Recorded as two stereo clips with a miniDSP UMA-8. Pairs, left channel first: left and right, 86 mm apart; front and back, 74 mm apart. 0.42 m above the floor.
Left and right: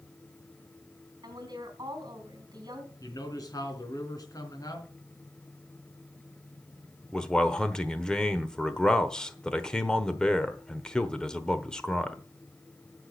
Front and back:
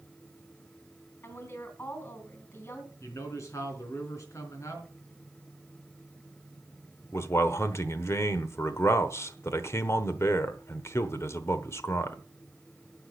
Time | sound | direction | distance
1.2 | a woman speaking | 55° right | 4 m
3.0 | a man speaking | 45° left | 4 m
7.1 | a man speaking | 15° left | 1.1 m